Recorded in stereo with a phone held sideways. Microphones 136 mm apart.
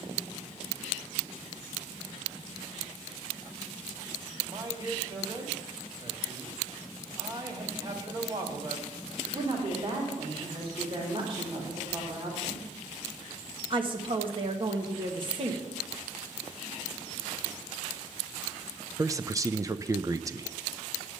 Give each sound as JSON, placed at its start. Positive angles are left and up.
{"t": 4.5, "sound": "a man speaking", "side_deg": -35, "distance_m": 2.5}
{"t": 9.3, "sound": "a woman speaking", "side_deg": -40, "distance_m": 2.5}
{"t": 13.7, "sound": "a woman speaking", "side_deg": -40, "distance_m": 1.4}
{"t": 19.0, "sound": "a man speaking", "side_deg": -25, "distance_m": 0.5}